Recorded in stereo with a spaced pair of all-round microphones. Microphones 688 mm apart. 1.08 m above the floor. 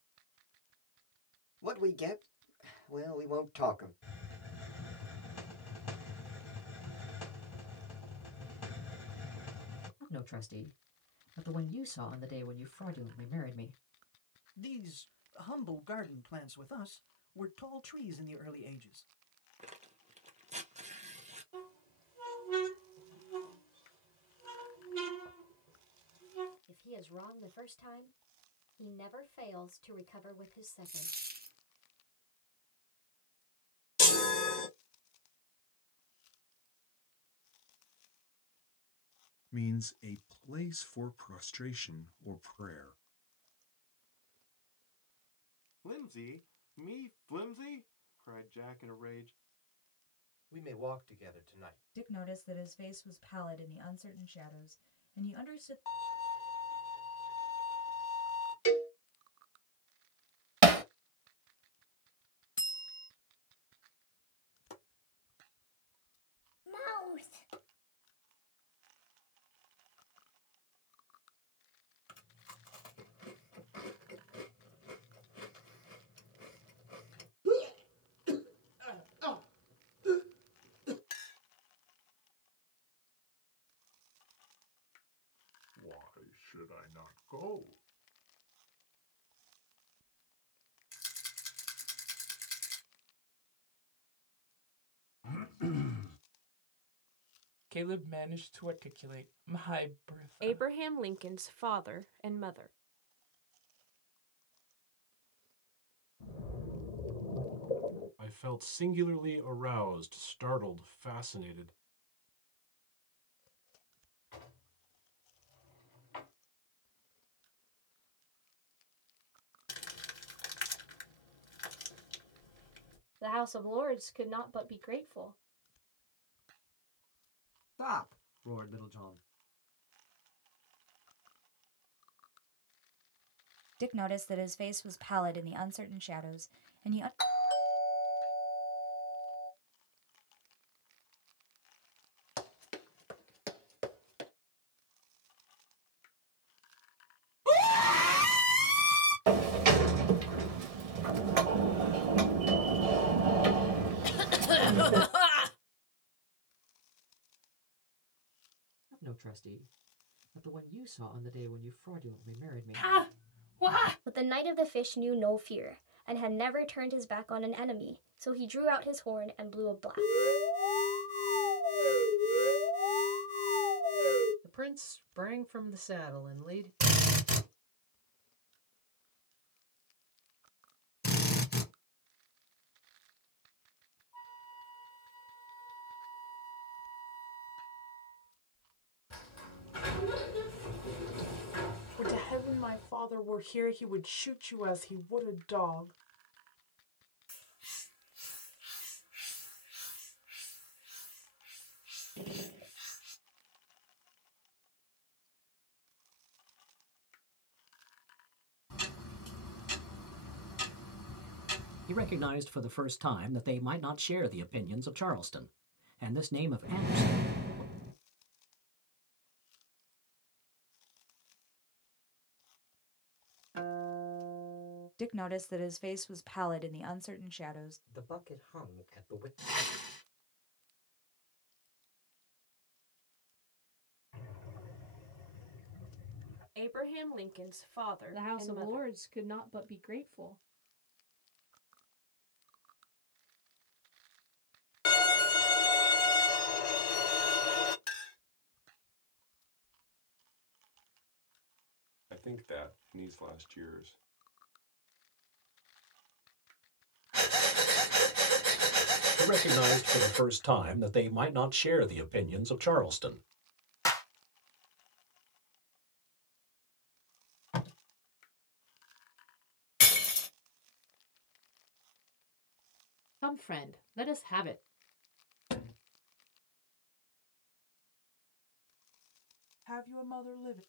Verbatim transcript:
What we get, well, we won't talk of. No, trustee. But the one you saw on the day when you fraudulently married me. These humble garden plants with us were tall trees in the early ages. If he is wrong the first time, he never fails to recover with his second. Means a place for prostration or prayer. Flimsy? Me, flimsy? Cried Jack in a rage. We may walk together tonight. Dick noticed that his face was pallid in the uncertain shadows, and he understood... Mouse! Why should I not go? Caleb managed to articulate, "My Bertha." Abraham Lincoln's father and mother. I felt singularly aroused, startled, fascinated. The House of Lords could not but be grateful. Stop, roared Little John. Dick noticed that his face was pallid in the uncertain shadows, and he... Un No, trustee, but the one you saw on the day when you fraudulently married me. Ah! What? But the Knight of the Fish knew no fear, and had never turned his back on an enemy, so he drew out his horn and blew a blast. The prince sprang from the saddle and laid... Would to heaven my father were here, he would shoot you as he would a dog. He recognized for the first time that they might not share the opinions of Charleston, and this name of Anderson... Dick noticed that his face was pallid in the uncertain shadows. The bucket hung at the wick. Abraham Lincoln's father. The House of mother. Lords could not but be grateful. I think that in these last years. He recognized for the first time that they might not share the opinions of Charleston. Come, friend, let us have it. Have you a mother living?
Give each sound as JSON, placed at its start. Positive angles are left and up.
{"t": 1.6, "sound": "a man speaking", "side_deg": 50, "distance_m": 1.2}
{"t": 4.0, "sound": "a hiss", "side_deg": 45, "distance_m": 1.4}
{"t": 10.0, "sound": "a man speaking", "side_deg": 30, "distance_m": 1.6}
{"t": 14.6, "sound": "a man speaking", "side_deg": 50, "distance_m": 0.9}
{"t": 19.6, "sound": "tearing paper", "side_deg": -10, "distance_m": 0.6}
{"t": 21.5, "sound": "a squeak", "side_deg": -80, "distance_m": 1.2}
{"t": 26.7, "sound": "a woman speaking", "side_deg": 65, "distance_m": 1.3}
{"t": 30.9, "sound": "a dropped coin", "side_deg": -15, "distance_m": 0.6}
{"t": 34.0, "sound": "a chime", "side_deg": 80, "distance_m": 1.1}
{"t": 39.5, "sound": "a man speaking", "side_deg": 20, "distance_m": 0.5}
{"t": 45.8, "sound": "a man speaking", "side_deg": 30, "distance_m": 1.0}
{"t": 50.5, "sound": "a man speaking", "side_deg": 50, "distance_m": 1.3}
{"t": 52.0, "sound": "a woman speaking", "side_deg": 65, "distance_m": 1.7}
{"t": 55.9, "sound": "a violin", "side_deg": 85, "distance_m": 0.8}
{"t": 58.6, "sound": "a cowbell", "side_deg": 40, "distance_m": 1.5}
{"t": 60.6, "sound": "hammering", "side_deg": -55, "distance_m": 0.6}
{"t": 62.6, "sound": "a bell", "side_deg": 15, "distance_m": 0.8}
{"t": 64.7, "sound": "chopping", "side_deg": 50, "distance_m": 1.5}
{"t": 66.7, "sound": "a child speaking", "side_deg": 50, "distance_m": 0.6}
{"t": 72.1, "sound": "chewing", "side_deg": 45, "distance_m": 1.4}
{"t": 77.5, "sound": "a shout", "side_deg": -20, "distance_m": 0.8}
{"t": 81.1, "sound": "a clink", "side_deg": 30, "distance_m": 0.7}
{"t": 85.8, "sound": "a man speaking", "side_deg": 20, "distance_m": 1.3}
{"t": 90.9, "sound": "a rattle", "side_deg": 25, "distance_m": 1.9}
{"t": 95.2, "sound": "throat clearing", "side_deg": 60, "distance_m": 1.7}
{"t": 97.7, "sound": "a woman speaking", "side_deg": -40, "distance_m": 0.8}
{"t": 100.4, "sound": "a woman speaking", "side_deg": -80, "distance_m": 0.6}
{"t": 106.2, "sound": "a splash", "side_deg": 60, "distance_m": 1.0}
{"t": 108.2, "sound": "a man speaking", "side_deg": -30, "distance_m": 0.8}
{"t": 114.3, "sound": "a drawer", "side_deg": 30, "distance_m": 1.4}
{"t": 119.7, "sound": "crumpling", "side_deg": 85, "distance_m": 1.6}
{"t": 123.2, "sound": "a woman speaking", "side_deg": -55, "distance_m": 1.1}
{"t": 127.8, "sound": "a man speaking", "side_deg": 30, "distance_m": 0.7}
{"t": 133.8, "sound": "a woman speaking", "side_deg": -50, "distance_m": 0.6}
{"t": 137.2, "sound": "a doorbell", "side_deg": 15, "distance_m": 1.1}
{"t": 142.4, "sound": "running footsteps", "side_deg": 40, "distance_m": 1.3}
{"t": 147.4, "sound": "a scream", "side_deg": -30, "distance_m": 1.3}
{"t": 149.3, "sound": "a sliding door", "side_deg": -60, "distance_m": 0.6}
{"t": 154.0, "sound": "a cough", "side_deg": 60, "distance_m": 0.6}
{"t": 158.9, "sound": "a man speaking", "side_deg": -35, "distance_m": 0.8}
{"t": 162.7, "sound": "a scream", "side_deg": 20, "distance_m": 0.9}
{"t": 164.1, "sound": "a woman speaking", "side_deg": -55, "distance_m": 0.7}
{"t": 170.0, "sound": "an alarm", "side_deg": 15, "distance_m": 1.7}
{"t": 174.4, "sound": "a woman speaking", "side_deg": -60, "distance_m": 1.1}
{"t": 176.8, "sound": "a drill", "side_deg": -80, "distance_m": 1.3}
{"t": 181.0, "sound": "a drill", "side_deg": 15, "distance_m": 0.9}
{"t": 184.1, "sound": "a flute", "side_deg": 75, "distance_m": 1.3}
{"t": 189.1, "sound": "a sliding door", "side_deg": 25, "distance_m": 1.3}
{"t": 192.0, "sound": "a woman speaking", "side_deg": 85, "distance_m": 1.5}
{"t": 197.3, "sound": "a bird", "side_deg": 25, "distance_m": 1.6}
{"t": 202.2, "sound": "a gunshot", "side_deg": -40, "distance_m": 1.1}
{"t": 208.7, "sound": "ticking", "side_deg": 30, "distance_m": 1.7}
{"t": 211.9, "sound": "a man speaking", "side_deg": -30, "distance_m": 0.6}
{"t": 216.6, "sound": "a whoosh", "side_deg": -15, "distance_m": 1.1}
{"t": 223.5, "sound": "a guitar", "side_deg": -40, "distance_m": 0.8}
{"t": 225.0, "sound": "a woman speaking", "side_deg": 0, "distance_m": 0.6}
{"t": 227.9, "sound": "a man speaking", "side_deg": 70, "distance_m": 1.3}
{"t": 229.4, "sound": "a whoosh", "side_deg": 30, "distance_m": 1.7}
{"t": 234.1, "sound": "breathing", "side_deg": 70, "distance_m": 1.7}
{"t": 236.6, "sound": "a woman speaking", "side_deg": -60, "distance_m": 1.2}
{"t": 238.1, "sound": "a woman speaking", "side_deg": -15, "distance_m": 0.7}
{"t": 244.8, "sound": "a violin", "side_deg": 60, "distance_m": 0.5}
{"t": 247.9, "sound": "a clink", "side_deg": 35, "distance_m": 1.6}
{"t": 252.1, "sound": "a man speaking", "side_deg": -40, "distance_m": 1.1}
{"t": 257.1, "sound": "breathing", "side_deg": -40, "distance_m": 1.1}
{"t": 259.2, "sound": "a man speaking", "side_deg": -50, "distance_m": 1.0}
{"t": 263.9, "sound": "a clap", "side_deg": 5, "distance_m": 0.7}
{"t": 267.5, "sound": "tape being pulled", "side_deg": 70, "distance_m": 1.2}
{"t": 269.8, "sound": "breaking glass", "side_deg": 65, "distance_m": 0.5}
{"t": 273.2, "sound": "a woman speaking", "side_deg": 15, "distance_m": 0.6}
{"t": 275.5, "sound": "a thud", "side_deg": 40, "distance_m": 0.6}
{"t": 279.7, "sound": "a woman speaking", "side_deg": 30, "distance_m": 1.6}